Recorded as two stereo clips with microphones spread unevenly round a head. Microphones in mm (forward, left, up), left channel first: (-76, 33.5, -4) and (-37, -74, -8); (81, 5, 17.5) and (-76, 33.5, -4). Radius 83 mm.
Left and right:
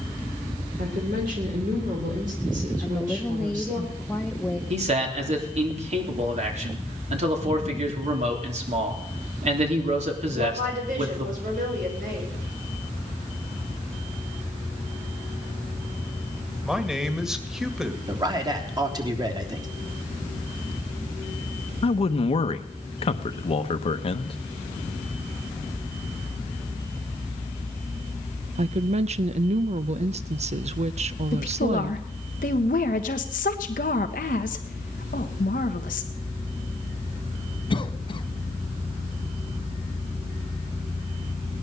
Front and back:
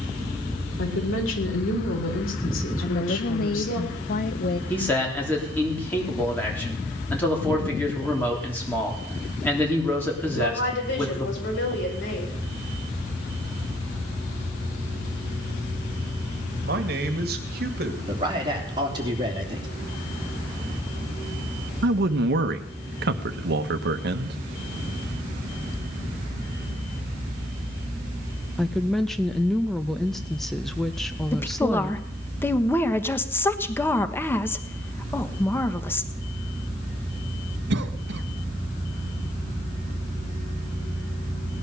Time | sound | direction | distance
0.8 | a woman speaking | 25° right | 3.5 m
2.8 | a woman speaking | 25° left | 1.0 m
4.7 | a man speaking | 90° right | 3.5 m
10.3 | a woman speaking | 35° right | 5.5 m
16.6 | a man speaking | 155° right | 2.0 m
18.1 | a man speaking | 125° right | 3.5 m
21.8 | a man speaking | 145° left | 1.0 m
28.6 | a woman speaking | 95° right | 0.7 m
31.3 | a woman speaking | 70° left | 1.2 m
37.7 | a cough | 155° left | 1.2 m